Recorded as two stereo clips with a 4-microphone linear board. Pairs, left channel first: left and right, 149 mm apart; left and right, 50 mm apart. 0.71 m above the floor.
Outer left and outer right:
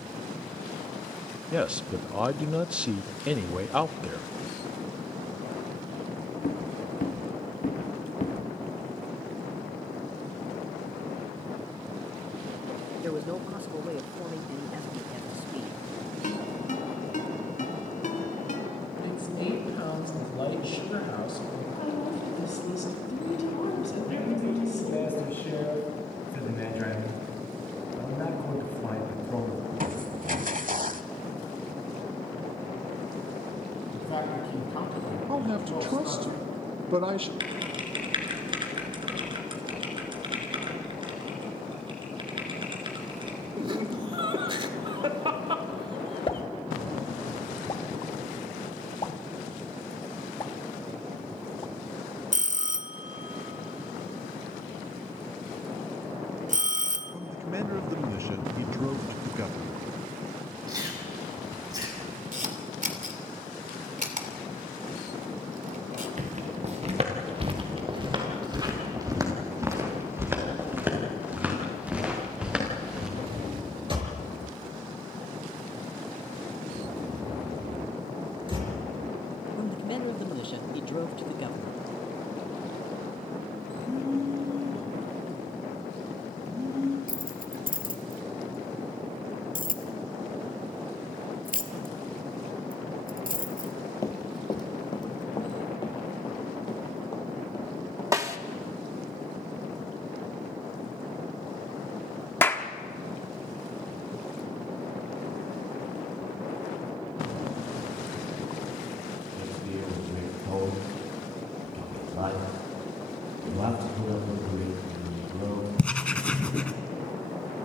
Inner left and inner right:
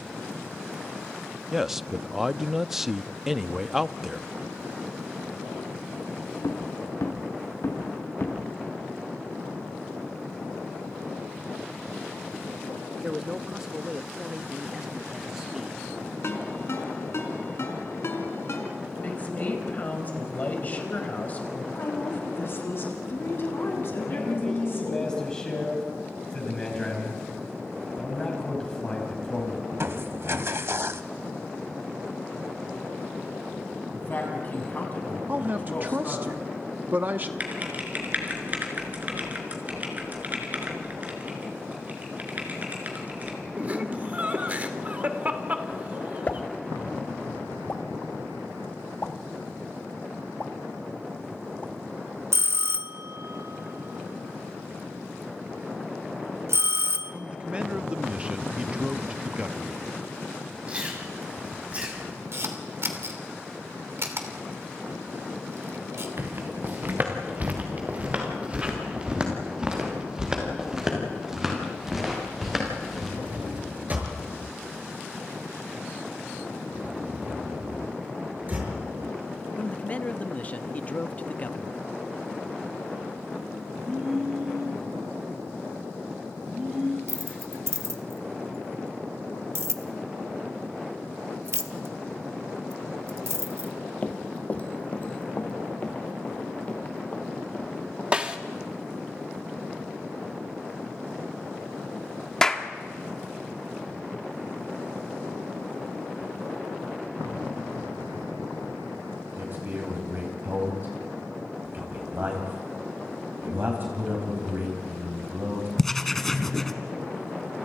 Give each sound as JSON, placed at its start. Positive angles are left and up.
{"t": 1.5, "sound": "a man speaking", "side_deg": -5, "distance_m": 0.6}
{"t": 6.4, "sound": "footsteps", "side_deg": 80, "distance_m": 5.0}
{"t": 13.0, "sound": "a man speaking", "side_deg": -10, "distance_m": 0.6}
{"t": 16.2, "sound": "a ringtone", "side_deg": 60, "distance_m": 2.5}
{"t": 19.0, "sound": "a woman speaking", "side_deg": 35, "distance_m": 4.5}
{"t": 21.8, "sound": "a woman speaking", "side_deg": 50, "distance_m": 6.5}
{"t": 24.1, "sound": "a man speaking", "side_deg": 15, "distance_m": 5.5}
{"t": 29.7, "sound": "crushing", "side_deg": -65, "distance_m": 1.0}
{"t": 33.9, "sound": "a man speaking", "side_deg": 35, "distance_m": 7.0}
{"t": 35.3, "sound": "a woman speaking", "side_deg": -40, "distance_m": 0.9}
{"t": 37.4, "sound": "typing on a keyboard", "side_deg": -35, "distance_m": 4.0}
{"t": 43.6, "sound": "laughter", "side_deg": -35, "distance_m": 2.0}
{"t": 46.3, "sound": "a pop", "side_deg": 35, "distance_m": 1.1}
{"t": 52.3, "sound": "a bell", "side_deg": -60, "distance_m": 0.7}
{"t": 57.1, "sound": "a man speaking", "side_deg": -20, "distance_m": 0.6}
{"t": 60.7, "sound": "chewing", "side_deg": -25, "distance_m": 5.5}
{"t": 62.3, "sound": "a camera shutter", "side_deg": -60, "distance_m": 2.5}
{"t": 66.2, "sound": "footsteps", "side_deg": -55, "distance_m": 4.0}
{"t": 73.2, "sound": "a drawer", "side_deg": -35, "distance_m": 6.5}
{"t": 79.6, "sound": "a man speaking", "side_deg": 35, "distance_m": 0.6}
{"t": 83.8, "sound": "a phone buzzing", "side_deg": -25, "distance_m": 8.5}
{"t": 87.1, "sound": "keys jangling", "side_deg": -65, "distance_m": 1.4}
{"t": 94.0, "sound": "running footsteps", "side_deg": 25, "distance_m": 0.8}
{"t": 98.1, "sound": "a snare drum", "side_deg": -20, "distance_m": 1.4}
{"t": 102.4, "sound": "a clap", "side_deg": 15, "distance_m": 1.6}
{"t": 109.4, "sound": "a man speaking", "side_deg": -45, "distance_m": 5.0}
{"t": 115.8, "sound": "writing", "side_deg": 10, "distance_m": 1.6}